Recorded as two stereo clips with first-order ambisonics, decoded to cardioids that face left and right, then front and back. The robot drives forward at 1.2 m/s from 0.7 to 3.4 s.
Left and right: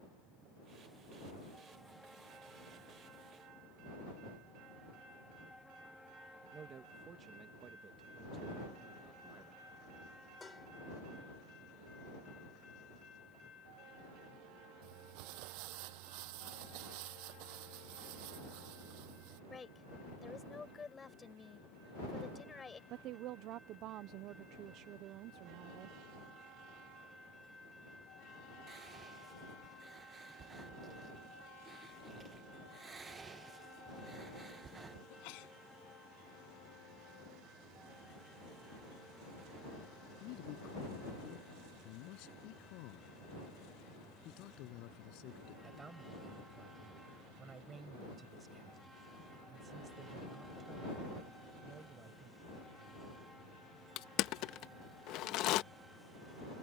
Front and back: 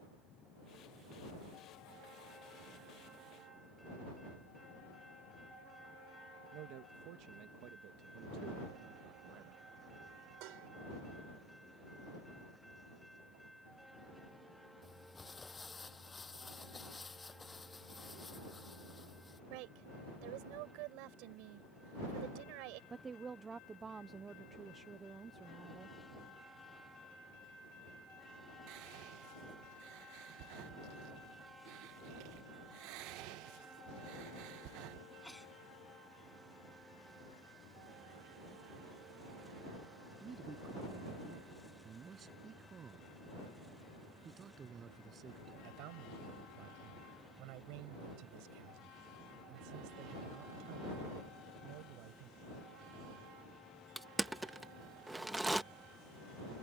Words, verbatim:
No doubt fortune meant quite a bit to him, too, thought Myra. Rake, there is no good left in me. For the dinner I ate. But they will drop the bombs in order to assure their own survival. You need to be calm, Becky. You must be calm. He talked aloud for the sake of it. I found my little problem when I reined into this chasm. And since they have not turned me, nor do I think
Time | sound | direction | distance
6.4 | a man speaking | 150° right | ?
10.4 | dishes clattering | 165° left | ?
14.8 | crumpling | 80° right | ?
19.5 | a woman speaking | 165° left | ?
22.9 | a woman speaking | 110° right | ?
28.7 | whispering | 160° right | ?
35.1 | a sneeze | 85° left | ?
40.2 | a man speaking | 115° left | ?
45.6 | a man speaking | 160° right | ?
54.0 | crushing | 100° left | ?